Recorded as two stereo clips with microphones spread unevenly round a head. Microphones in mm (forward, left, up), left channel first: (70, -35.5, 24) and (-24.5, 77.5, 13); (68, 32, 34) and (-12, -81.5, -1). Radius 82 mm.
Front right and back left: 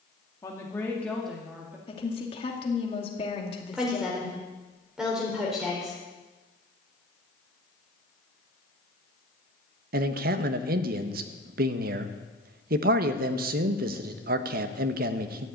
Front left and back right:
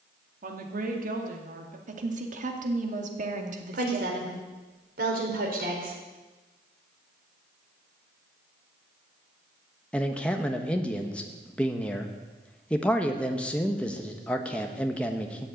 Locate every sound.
0.4 s a woman speaking: 120° right, 2.5 m; by 1.8 s 150° right, 2 m
1.9 s a woman speaking: 105° right, 2 m
3.7 s a woman speaking: 145° right, 4 m
9.9 s a man speaking: 140° left, 1.0 m